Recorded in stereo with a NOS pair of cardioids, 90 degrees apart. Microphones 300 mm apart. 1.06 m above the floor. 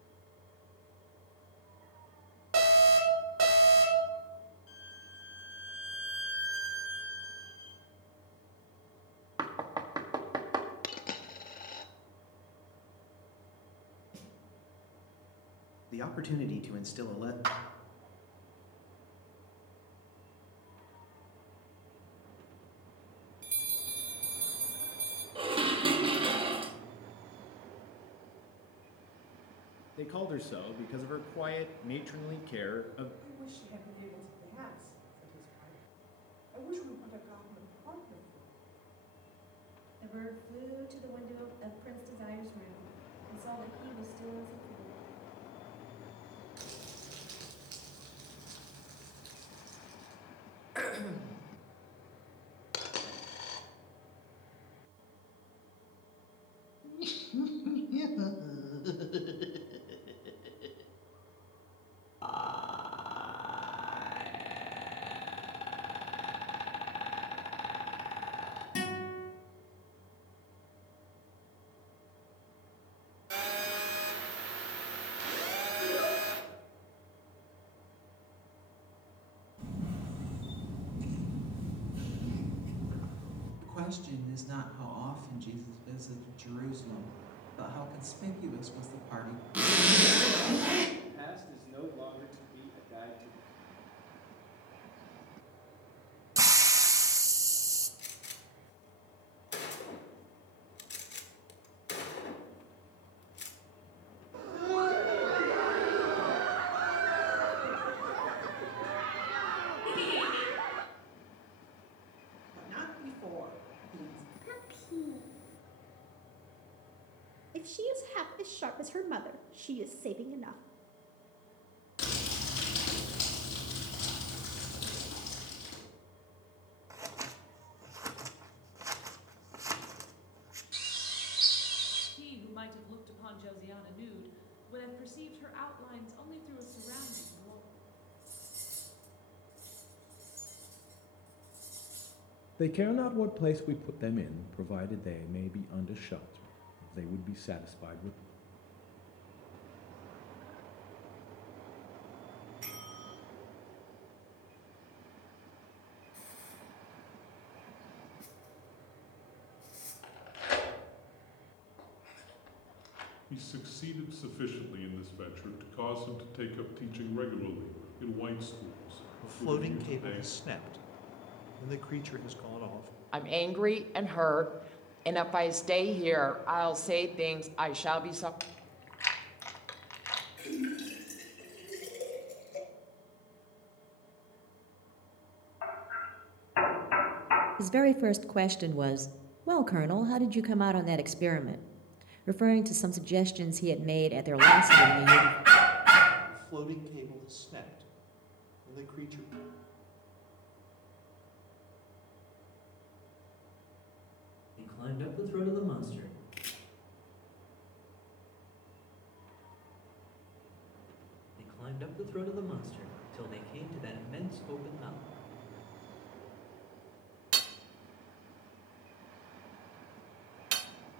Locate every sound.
2.5 s an alarm: 65° right, 3 m
4.7 s a violin: 50° left, 3 m
9.4 s knocking: 15° right, 1.5 m
10.8 s a dropped coin: 30° left, 0.9 m
14.1 s a snare drum: 25° right, 6 m
15.9 s a man speaking: 55° left, 1.7 m
17.4 s a clap: 35° right, 6 m
23.4 s a bell: 25° right, 1.9 m
25.4 s dishes clattering: 15° right, 1.2 m
30.0 s a man speaking: 45° left, 0.8 m
33.2 s a woman speaking: 15° right, 5 m
40.0 s a woman speaking: 35° right, 5 m
46.6 s crumpling: 55° right, 3.5 m
50.8 s throat clearing: straight ahead, 1.8 m
52.7 s a dropped coin: 60° left, 1.6 m
56.8 s laughter: 65° left, 1.6 m
62.2 s a rattle: 20° left, 2.5 m
68.8 s a guitar: 55° left, 4 m
73.3 s a phone buzzing: 45° right, 3.5 m
75.8 s a giggle: 60° left, 6.5 m
79.6 s a camera shutter: 20° right, 6 m
83.6 s a woman speaking: 55° right, 2.5 m
89.5 s a zipper: 5° right, 2.5 m
91.0 s a man speaking: 15° right, 1.9 m
96.4 s a hiss: 10° right, 0.6 m
98.0 s a gunshot: 35° left, 1.7 m
104.3 s laughter: 55° right, 0.8 m
109.8 s a giggle: 60° left, 7 m
112.5 s a woman speaking: 25° right, 2.5 m
114.3 s a child speaking: 35° left, 1.8 m
117.5 s a woman speaking: 25° right, 0.6 m
122.0 s crumpling: 60° left, 6.5 m
126.9 s scissors: 10° right, 0.9 m
130.7 s a bird: 30° right, 4 m
132.2 s a woman speaking: 40° left, 2 m
136.6 s cutlery clinking: 10° right, 4 m
142.6 s a man speaking: 35° left, 0.5 m
152.6 s a bell: 55° right, 3.5 m
156.1 s a hiss: 35° left, 4 m
160.0 s tearing paper: 60° left, 2 m
163.3 s a man speaking: 65° left, 1.6 m
169.2 s a man speaking: 55° left, 1.0 m
173.1 s a woman speaking: straight ahead, 0.9 m
178.4 s chewing: 10° left, 1.1 m
180.4 s a splash: 35° left, 4 m
185.6 s hammering: 70° left, 4.5 m
187.6 s a woman speaking: 30° right, 0.7 m
194.4 s a dog barking: 45° right, 5.5 m
196.3 s a man speaking: 15° right, 1.9 m
199.3 s a snare drum: 65° right, 3 m
204.6 s a man speaking: 65° left, 4 m
206.3 s chopping: 45° left, 1.6 m
211.4 s a man speaking: 5° left, 3 m
217.3 s hammering: 50° right, 0.8 m